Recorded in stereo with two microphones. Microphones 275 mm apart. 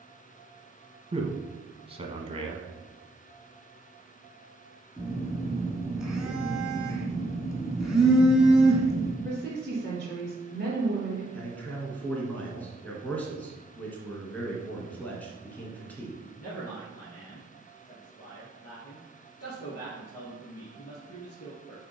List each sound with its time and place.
1.1 s a man speaking: 20° right (ahead or behind), 1.1 m
5.0 s a phone buzzing: centre (ahead or behind), 1.4 m
9.2 s a woman speaking: 35° right (ahead or behind), 3 m
11.3 s a man speaking: 5° left (ahead or behind), 2 m
16.4 s a man speaking: 55° left (ahead or behind), 2.5 m